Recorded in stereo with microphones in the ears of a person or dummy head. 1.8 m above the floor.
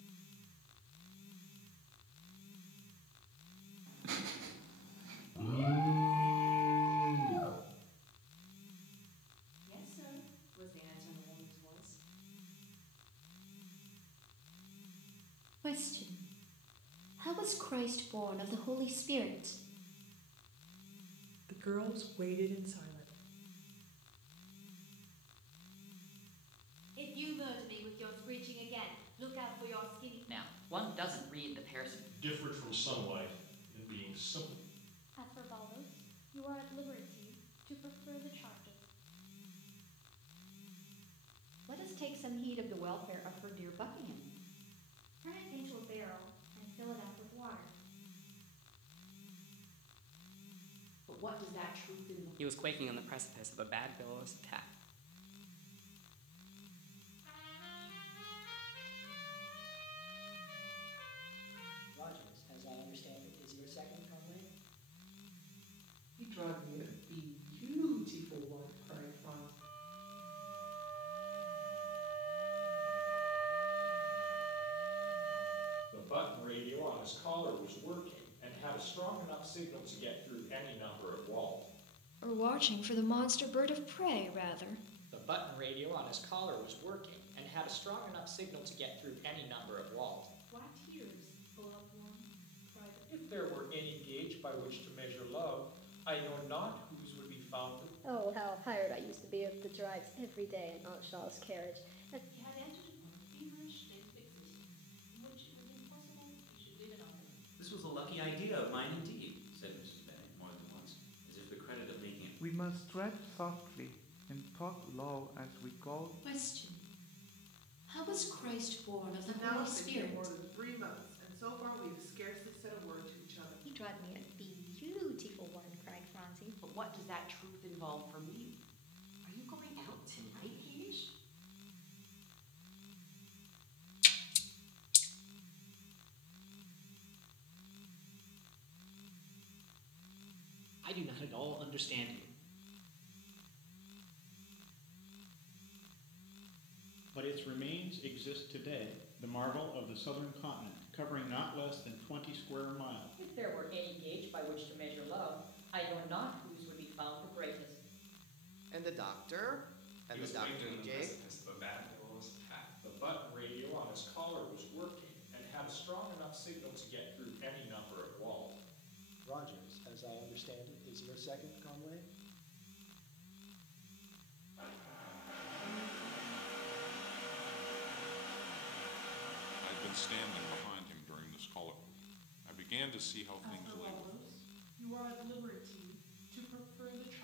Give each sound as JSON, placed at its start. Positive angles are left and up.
{"t": 3.9, "sound": "laughter", "side_deg": -60, "distance_m": 1.4}
{"t": 5.3, "sound": "an alarm", "side_deg": 15, "distance_m": 0.9}
{"t": 9.7, "sound": "a woman speaking", "side_deg": 30, "distance_m": 4.0}
{"t": 15.6, "sound": "a woman speaking", "side_deg": -20, "distance_m": 1.4}
{"t": 21.5, "sound": "a woman speaking", "side_deg": -50, "distance_m": 1.4}
{"t": 27.0, "sound": "a woman speaking", "side_deg": -25, "distance_m": 2.5}
{"t": 30.3, "sound": "a man speaking", "side_deg": 0, "distance_m": 1.5}
{"t": 32.1, "sound": "a man speaking", "side_deg": -25, "distance_m": 3.5}
{"t": 35.2, "sound": "a woman speaking", "side_deg": 20, "distance_m": 0.9}
{"t": 41.7, "sound": "a woman speaking", "side_deg": -30, "distance_m": 1.5}
{"t": 45.2, "sound": "a woman speaking", "side_deg": -40, "distance_m": 1.5}
{"t": 51.1, "sound": "a woman speaking", "side_deg": 45, "distance_m": 1.7}
{"t": 52.4, "sound": "a man speaking", "side_deg": -35, "distance_m": 0.7}
{"t": 57.2, "sound": "a trumpet", "side_deg": 60, "distance_m": 5.0}
{"t": 61.9, "sound": "a man speaking", "side_deg": 50, "distance_m": 4.0}
{"t": 66.2, "sound": "a woman speaking", "side_deg": -15, "distance_m": 5.0}
{"t": 69.6, "sound": "a flute", "side_deg": 0, "distance_m": 1.8}
{"t": 75.9, "sound": "a man speaking", "side_deg": 45, "distance_m": 3.0}
{"t": 82.2, "sound": "a woman speaking", "side_deg": 50, "distance_m": 0.7}
{"t": 85.1, "sound": "a man speaking", "side_deg": -60, "distance_m": 1.7}
{"t": 90.5, "sound": "a woman speaking", "side_deg": 85, "distance_m": 6.5}
{"t": 93.1, "sound": "a woman speaking", "side_deg": 20, "distance_m": 3.0}
{"t": 98.0, "sound": "a woman speaking", "side_deg": -10, "distance_m": 0.6}
{"t": 102.3, "sound": "a woman speaking", "side_deg": 85, "distance_m": 6.5}
{"t": 107.6, "sound": "a man speaking", "side_deg": 75, "distance_m": 2.0}
{"t": 112.4, "sound": "a man speaking", "side_deg": 15, "distance_m": 0.6}
{"t": 116.2, "sound": "a woman speaking", "side_deg": 60, "distance_m": 3.5}
{"t": 119.3, "sound": "a woman speaking", "side_deg": -55, "distance_m": 3.5}
{"t": 123.7, "sound": "a woman speaking", "side_deg": 5, "distance_m": 1.6}
{"t": 126.6, "sound": "a woman speaking", "side_deg": 10, "distance_m": 1.7}
{"t": 129.2, "sound": "a woman speaking", "side_deg": -10, "distance_m": 3.0}
{"t": 134.0, "sound": "a splash", "side_deg": 45, "distance_m": 0.5}
{"t": 140.8, "sound": "a man speaking", "side_deg": -30, "distance_m": 1.6}
{"t": 147.1, "sound": "a man speaking", "side_deg": 40, "distance_m": 0.9}
{"t": 153.2, "sound": "a woman speaking", "side_deg": -30, "distance_m": 2.5}
{"t": 158.7, "sound": "a man speaking", "side_deg": -55, "distance_m": 1.1}
{"t": 160.1, "sound": "a man speaking", "side_deg": 65, "distance_m": 6.0}
{"t": 162.8, "sound": "a man speaking", "side_deg": 65, "distance_m": 4.0}
{"t": 169.2, "sound": "a man speaking", "side_deg": 20, "distance_m": 1.5}
{"t": 174.6, "sound": "a blender", "side_deg": 15, "distance_m": 1.5}
{"t": 179.6, "sound": "a man speaking", "side_deg": 40, "distance_m": 0.8}
{"t": 183.4, "sound": "a woman speaking", "side_deg": -75, "distance_m": 3.5}